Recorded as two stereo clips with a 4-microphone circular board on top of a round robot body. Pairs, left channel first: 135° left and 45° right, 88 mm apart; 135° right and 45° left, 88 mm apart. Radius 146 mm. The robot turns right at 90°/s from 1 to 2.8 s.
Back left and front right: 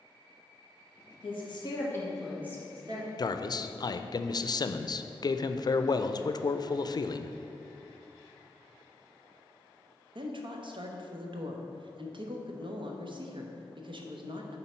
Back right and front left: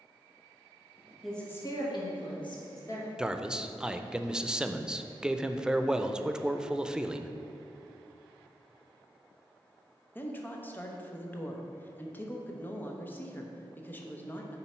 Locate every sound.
1.2 s a woman speaking: 135° left, 1.9 m; by 3.1 s 85° right, 1.9 m
3.2 s a man speaking: 125° left, 0.5 m
10.2 s a woman speaking: 65° right, 1.0 m